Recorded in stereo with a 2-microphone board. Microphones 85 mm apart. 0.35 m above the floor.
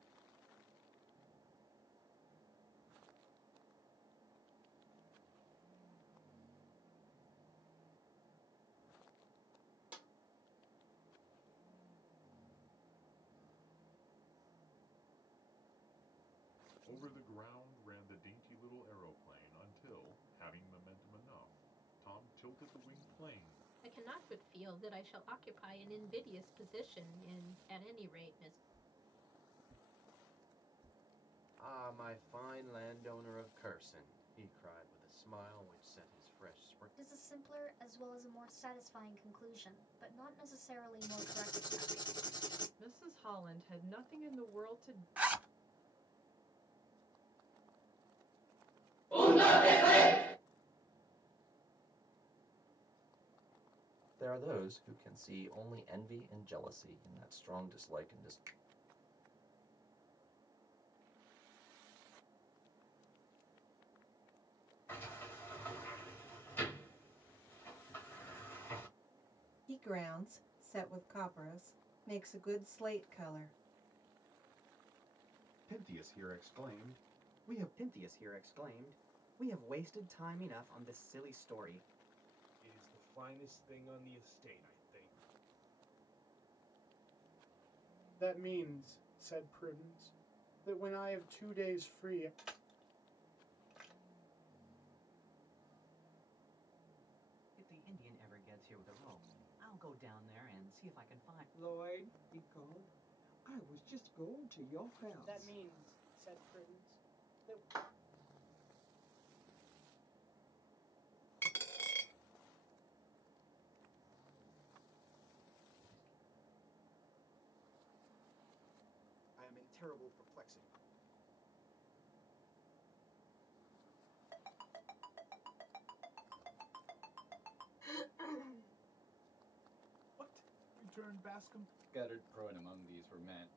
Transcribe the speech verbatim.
Over the ground ran the dainty little aeroplane until, having momentum enough, Tom tilted the winged plane. I cannot but feel that I shall occupy an invidious position in, at any rate, Miss... Ah, my fine landowner of Curson, he cried with a smile which sent his fresh spring. It is a simpler as well as a more satisfying conclusion, but not necessarily more correct. Missus Holland had nothing in the world to... There are those who can see only envy and jealousy in that strong dislike and dis... Pea grounds, set with copperas, makes a good slate color. Pentheus here exclaimed, We have Pentheus here exclaimed, We have wasted time enough on this silly story. It is the finest thing on the estate, I think. That means, said Prudence, that when I have two days free... If the Indian ever gets here with a rope, I'll go down there and see if I can find... Lloyd, he called, I was just going to your house. That means, said Prudence, that... I am in terrible perplexity. What? Returned Bascom. Scattered prone among these were men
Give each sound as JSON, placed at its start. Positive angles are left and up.
{"t": 9.9, "sound": "a snare drum", "side_deg": -20, "distance_m": 1.0}
{"t": 16.9, "sound": "a man speaking", "side_deg": 40, "distance_m": 1.1}
{"t": 23.8, "sound": "a woman speaking", "side_deg": -5, "distance_m": 0.9}
{"t": 28.7, "sound": "a whoosh", "side_deg": -85, "distance_m": 1.0}
{"t": 31.6, "sound": "a man speaking", "side_deg": -10, "distance_m": 1.0}
{"t": 37.0, "sound": "a woman speaking", "side_deg": 0, "distance_m": 1.7}
{"t": 41.0, "sound": "writing", "side_deg": 60, "distance_m": 0.8}
{"t": 42.8, "sound": "a woman speaking", "side_deg": -10, "distance_m": 0.9}
{"t": 45.2, "sound": "a zipper", "side_deg": -15, "distance_m": 0.5}
{"t": 49.1, "sound": "a shout", "side_deg": 15, "distance_m": 0.8}
{"t": 54.2, "sound": "a man speaking", "side_deg": -25, "distance_m": 1.4}
{"t": 58.5, "sound": "a finger snap", "side_deg": -40, "distance_m": 0.9}
{"t": 64.9, "sound": "a sliding door", "side_deg": 20, "distance_m": 1.4}
{"t": 69.7, "sound": "a woman speaking", "side_deg": 10, "distance_m": 1.3}
{"t": 75.7, "sound": "a man speaking", "side_deg": -30, "distance_m": 1.1}
{"t": 77.8, "sound": "a man speaking", "side_deg": -30, "distance_m": 0.9}
{"t": 82.6, "sound": "a man speaking", "side_deg": -30, "distance_m": 1.4}
{"t": 88.2, "sound": "a man speaking", "side_deg": 25, "distance_m": 1.3}
{"t": 92.4, "sound": "crushing", "side_deg": -5, "distance_m": 1.2}
{"t": 97.6, "sound": "a man speaking", "side_deg": -30, "distance_m": 1.5}
{"t": 101.5, "sound": "a woman speaking", "side_deg": 25, "distance_m": 1.0}
{"t": 105.3, "sound": "a man speaking", "side_deg": -15, "distance_m": 1.4}
{"t": 107.7, "sound": "a clap", "side_deg": -45, "distance_m": 1.6}
{"t": 111.4, "sound": "a dropped coin", "side_deg": 25, "distance_m": 0.5}
{"t": 115.8, "sound": "whispering", "side_deg": 15, "distance_m": 1.1}
{"t": 119.4, "sound": "a man speaking", "side_deg": 0, "distance_m": 0.8}
{"t": 124.3, "sound": "a ringtone", "side_deg": -30, "distance_m": 1.0}
{"t": 127.8, "sound": "throat clearing", "side_deg": 30, "distance_m": 0.8}
{"t": 130.2, "sound": "a man speaking", "side_deg": -20, "distance_m": 1.2}
{"t": 131.9, "sound": "a man speaking", "side_deg": -35, "distance_m": 1.3}